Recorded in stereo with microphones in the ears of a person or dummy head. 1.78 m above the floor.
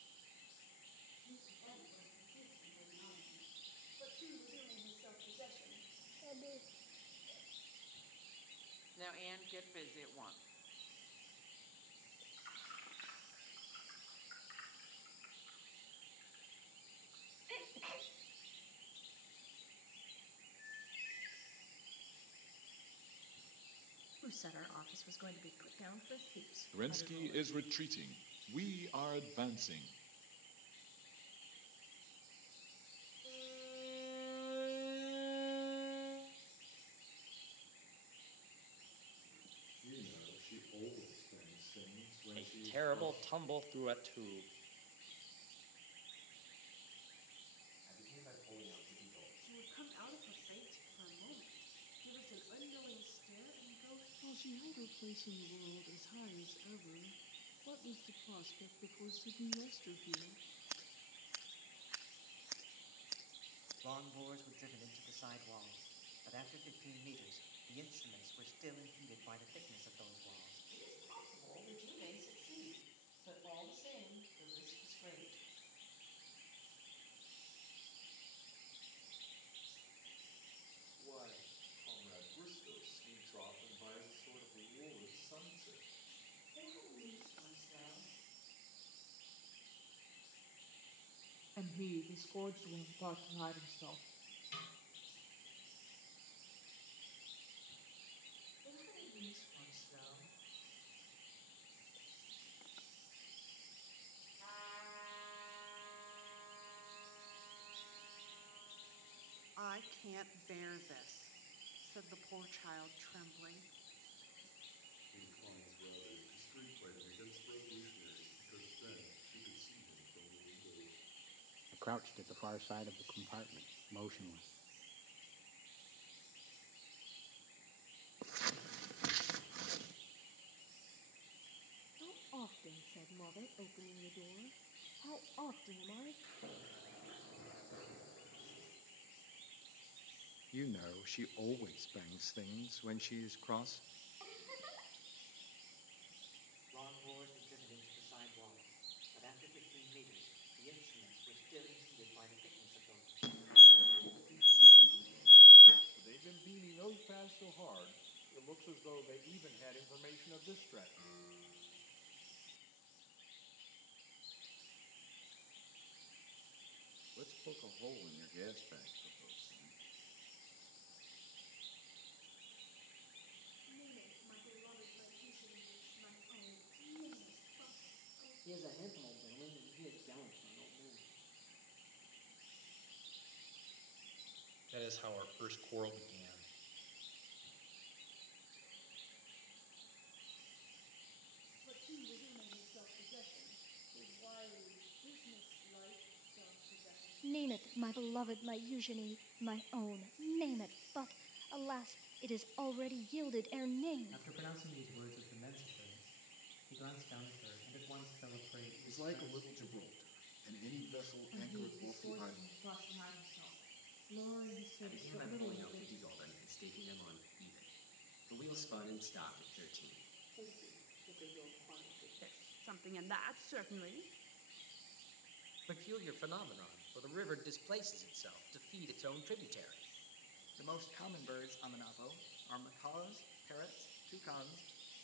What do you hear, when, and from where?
1.2 s a woman speaking: 85° left, 7.5 m
4.0 s a woman speaking: 35° left (ahead or behind), 6 m
6.0 s a child speaking: 5° left (ahead or behind), 2 m
9.0 s a woman speaking: 5° left (ahead or behind), 1.3 m
12.4 s keys jangling: 60° left (ahead or behind), 4.5 m
17.5 s a sneeze: 5° right (ahead or behind), 2.5 m
20.6 s a bird: 55° left (ahead or behind), 2.5 m
24.2 s a woman speaking: 70° left (ahead or behind), 1.7 m
26.7 s a man speaking: 55° right (ahead or behind), 1.0 m
33.2 s a violin: 55° left (ahead or behind), 5 m
39.8 s a man speaking: 75° left (ahead or behind), 4 m
42.4 s a man speaking: 40° right (ahead or behind), 0.8 m
47.9 s a man speaking: 5° left (ahead or behind), 8 m
49.4 s a woman speaking: 75° left (ahead or behind), 3.5 m
54.2 s a woman speaking: 60° left (ahead or behind), 1.0 m
59.5 s scissors: 15° right (ahead or behind), 1.1 m
63.8 s a man speaking: 45° right (ahead or behind), 1.7 m
70.7 s a woman speaking: 40° left (ahead or behind), 9.5 m
81.0 s a man speaking: 25° left (ahead or behind), 6 m
86.5 s a woman speaking: 15° left (ahead or behind), 8 m
91.6 s a woman speaking: 15° left (ahead or behind), 1.5 m
94.5 s a snare drum: 60° left (ahead or behind), 7 m
98.6 s a woman speaking: 75° left (ahead or behind), 6 m
104.4 s a trumpet: 25° left (ahead or behind), 9.5 m
109.6 s a woman speaking: 70° right (ahead or behind), 1.3 m
115.1 s a man speaking: 80° left, 5.5 m
121.7 s a man speaking: 25° right (ahead or behind), 0.6 m
128.2 s scissors: 65° right (ahead or behind), 1.1 m
132.0 s a woman speaking: 25° left (ahead or behind), 0.9 m
136.2 s a sliding door: 75° left (ahead or behind), 6.5 m
140.5 s a man speaking: 55° left (ahead or behind), 0.5 m
144.2 s a giggle: 10° right (ahead or behind), 4 m
146.7 s a man speaking: 10° left (ahead or behind), 5.5 m
153.2 s a fire alarm: 65° left (ahead or behind), 1.5 m
156.0 s a man speaking: 20° left (ahead or behind), 2 m
161.0 s a piano: 70° left (ahead or behind), 7.5 m
167.2 s a man speaking: 65° right (ahead or behind), 1.0 m
173.7 s a woman speaking: 85° left, 6 m
178.4 s a man speaking: 15° left (ahead or behind), 3.5 m
184.7 s a man speaking: 45° right (ahead or behind), 1.7 m
191.7 s a woman speaking: 45° left (ahead or behind), 3.5 m
197.2 s a woman speaking: centre (ahead or behind), 0.7 m
204.1 s a man speaking: 45° left (ahead or behind), 2.5 m
208.7 s a man speaking: 80° left, 1.9 m
211.3 s a woman speaking: 85° left, 3 m
214.8 s a man speaking: 85° left, 2.5 m
220.4 s a woman speaking: 10° left (ahead or behind), 4.5 m
222.2 s a woman speaking: 45° right (ahead or behind), 0.9 m
225.7 s a man speaking: 90° right, 1.4 m
230.6 s a man speaking: 65° left (ahead or behind), 1.6 m